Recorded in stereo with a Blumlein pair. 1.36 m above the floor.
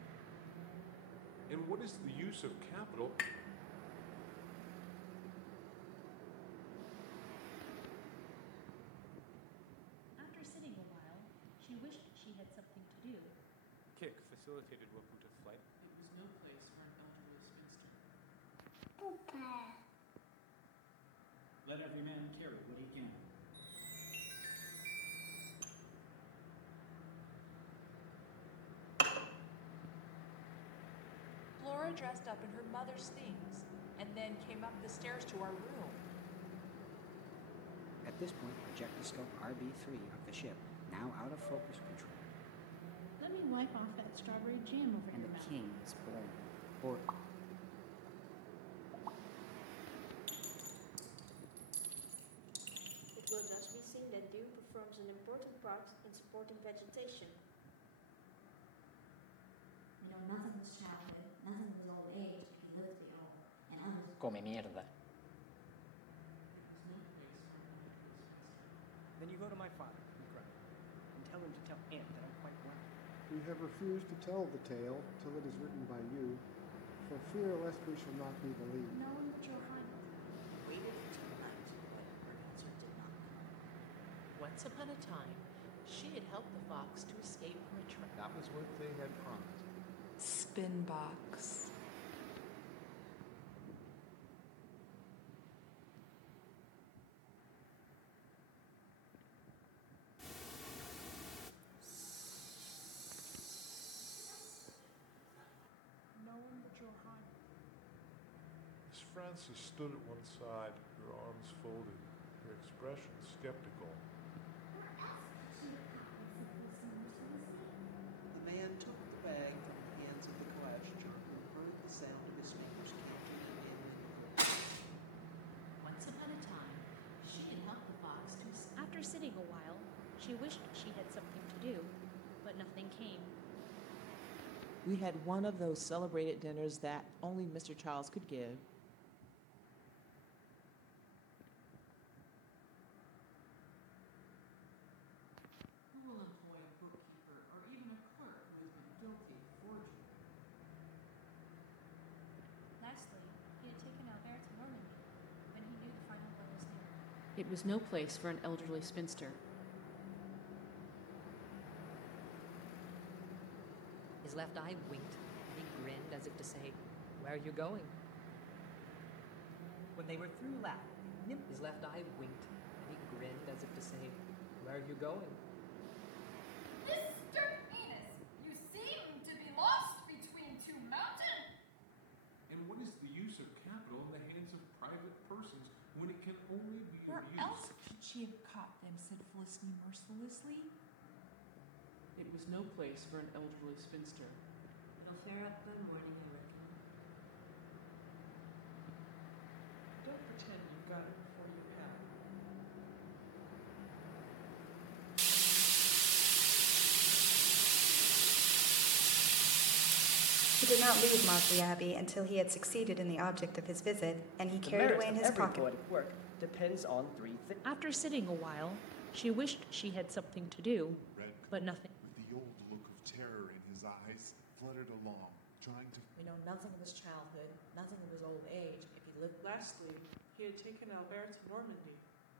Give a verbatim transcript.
And what is the use of capital After sitting a while, she wished she had something to do. Kick facilitated welcome to flight. It was no place for an elderly spinster. Papa. Let every man carry what he can. Flora dressed up in her mother's things and then came up the stairs to our room. At this point, projectoscope R B three of the ship, now out of focus control. Let me wipe off that strawberry jam over and your mouth. And the king is born. Or... It will thus be seen that dew performs an important part in supporting vegetation. You know, nothing was childhood, nothing was old age if you lived the old, and others... Come mierda. Then you go to my father, and tell him to tell Aunt that I'm quite well. We have refused to tell the tale till it is written by you, for fear lest we shall not be believed. Knowing that your Highness waited until night, but her answer did not come. Once upon a time, she had helped the fox to escape from a trap. That was what they had promised. Spin box. Miss Frances stood at one side, her arms folded, her expression skeptical. The man took the bag from the hands of the coadjutor and heard the sound of his fingers counting the man. Once upon a time, she had helped the fox to escape. After sitting a while, she wished she had something to do, but nothing came. We had one of those celebrated dinners that only Mister Charles could give. Who will employ a bookkeeper or even a clerk who has been guilty of forgery? Lastly, he had taken Albert to Normandy when he knew the final blow was near. It was no place for an elderly spinster. His left eye winked, and he grinned as if to say, "Where are you going?" When they were through laughing, his left eye winked, and he grinned as if to say, "Where are you going?" Mister Venus, you seem to be lost between two mountains. And what is the use of capital in the hands of private persons when it can only be Where used? Where else could she have caught them, said Felicity mercilessly. It was no place for an elderly spinster. It'll fare up by morning, I reckon. Don't pretend you've got it before you have. He did not leave Maudesley Abbey until he had succeeded in the object of his visit, and he the carried away in his pocket. The merit of every poetic work depends on three things. After sitting a while, she wished she had something to do, Red, but nothing. With the old look of terror in his eyes, fluttered along, trying to... We know nothing of his childhood, nothing of his old age, if he lived... Lastly, he had taken Albert to Normandy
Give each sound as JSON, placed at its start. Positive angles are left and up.
{"t": 1.5, "sound": "a man speaking", "azimuth_deg": -45, "distance_m": 1.0}
{"t": 3.2, "sound": "tapping", "azimuth_deg": 40, "distance_m": 0.7}
{"t": 10.2, "sound": "a woman speaking", "azimuth_deg": -45, "distance_m": 1.2}
{"t": 13.9, "sound": "a man speaking", "azimuth_deg": -50, "distance_m": 0.6}
{"t": 15.8, "sound": "a woman speaking", "azimuth_deg": -70, "distance_m": 1.7}
{"t": 19.0, "sound": "a child speaking", "azimuth_deg": 25, "distance_m": 1.0}
{"t": 21.6, "sound": "a man speaking", "azimuth_deg": -70, "distance_m": 1.9}
{"t": 23.5, "sound": "a chime", "azimuth_deg": -65, "distance_m": 1.7}
{"t": 25.6, "sound": "dishes clattering", "azimuth_deg": -65, "distance_m": 1.4}
{"t": 31.6, "sound": "a woman speaking", "azimuth_deg": 25, "distance_m": 1.0}
{"t": 38.0, "sound": "a man speaking", "azimuth_deg": 5, "distance_m": 0.7}
{"t": 41.4, "sound": "a piano", "azimuth_deg": -55, "distance_m": 1.4}
{"t": 43.2, "sound": "a woman speaking", "azimuth_deg": -65, "distance_m": 0.7}
{"t": 45.1, "sound": "a man speaking", "azimuth_deg": -25, "distance_m": 0.7}
{"t": 47.1, "sound": "a pop", "azimuth_deg": -45, "distance_m": 0.5}
{"t": 50.3, "sound": "a clink", "azimuth_deg": -65, "distance_m": 1.6}
{"t": 53.2, "sound": "a woman speaking", "azimuth_deg": -65, "distance_m": 1.2}
{"t": 60.0, "sound": "a woman speaking", "azimuth_deg": -70, "distance_m": 1.9}
{"t": 64.2, "sound": "a man speaking", "azimuth_deg": 15, "distance_m": 0.7}
{"t": 66.5, "sound": "a woman speaking", "azimuth_deg": -60, "distance_m": 1.5}
{"t": 69.2, "sound": "a man speaking", "azimuth_deg": -45, "distance_m": 0.8}
{"t": 73.3, "sound": "a man speaking", "azimuth_deg": 15, "distance_m": 0.7}
{"t": 78.9, "sound": "a woman speaking", "azimuth_deg": -70, "distance_m": 1.7}
{"t": 80.5, "sound": "a man speaking", "azimuth_deg": -65, "distance_m": 1.3}
{"t": 84.4, "sound": "a woman speaking", "azimuth_deg": -30, "distance_m": 1.0}
{"t": 88.2, "sound": "a man speaking", "azimuth_deg": 5, "distance_m": 1.1}
{"t": 90.2, "sound": "a woman speaking", "azimuth_deg": 35, "distance_m": 0.7}
{"t": 93.4, "sound": "a whoosh", "azimuth_deg": -55, "distance_m": 1.4}
{"t": 100.2, "sound": "ticking", "azimuth_deg": 5, "distance_m": 0.8}
{"t": 101.6, "sound": "a hiss", "azimuth_deg": -25, "distance_m": 0.9}
{"t": 106.1, "sound": "a woman speaking", "azimuth_deg": -55, "distance_m": 1.3}
{"t": 108.9, "sound": "a man speaking", "azimuth_deg": -10, "distance_m": 0.9}
{"t": 114.7, "sound": "a woman speaking", "azimuth_deg": -70, "distance_m": 1.9}
{"t": 118.3, "sound": "a woman speaking", "azimuth_deg": -65, "distance_m": 1.0}
{"t": 124.4, "sound": "breaking glass", "azimuth_deg": -70, "distance_m": 1.8}
{"t": 125.8, "sound": "a woman speaking", "azimuth_deg": -65, "distance_m": 1.7}
{"t": 128.8, "sound": "a woman speaking", "azimuth_deg": -35, "distance_m": 0.7}
{"t": 134.8, "sound": "a woman speaking", "azimuth_deg": -15, "distance_m": 0.5}
{"t": 145.9, "sound": "a woman speaking", "azimuth_deg": -65, "distance_m": 1.8}
{"t": 152.8, "sound": "a woman speaking", "azimuth_deg": -60, "distance_m": 1.4}
{"t": 157.4, "sound": "a woman speaking", "azimuth_deg": 10, "distance_m": 0.6}
{"t": 164.2, "sound": "a man speaking", "azimuth_deg": -20, "distance_m": 0.5}
{"t": 170.0, "sound": "a man speaking", "azimuth_deg": -25, "distance_m": 1.1}
{"t": 171.5, "sound": "a man speaking", "azimuth_deg": 25, "distance_m": 0.8}
{"t": 176.8, "sound": "a shout", "azimuth_deg": -70, "distance_m": 1.7}
{"t": 182.5, "sound": "a man speaking", "azimuth_deg": -70, "distance_m": 1.8}
{"t": 187.1, "sound": "a woman speaking", "azimuth_deg": -50, "distance_m": 1.3}
{"t": 192.2, "sound": "a woman speaking", "azimuth_deg": -60, "distance_m": 0.7}
{"t": 195.0, "sound": "a woman speaking", "azimuth_deg": -70, "distance_m": 1.9}
{"t": 200.0, "sound": "a woman speaking", "azimuth_deg": -70, "distance_m": 1.5}
{"t": 205.2, "sound": "frying", "azimuth_deg": -40, "distance_m": 0.6}
{"t": 210.6, "sound": "a woman speaking", "azimuth_deg": 0, "distance_m": 1.0}
{"t": 214.7, "sound": "a man speaking", "azimuth_deg": 45, "distance_m": 0.8}
{"t": 217.6, "sound": "a woman speaking", "azimuth_deg": -15, "distance_m": 0.5}
{"t": 220.9, "sound": "a man speaking", "azimuth_deg": -70, "distance_m": 0.5}
{"t": 226.2, "sound": "a woman speaking", "azimuth_deg": -60, "distance_m": 1.3}
{"t": 229.4, "sound": "a woman speaking", "azimuth_deg": -65, "distance_m": 1.1}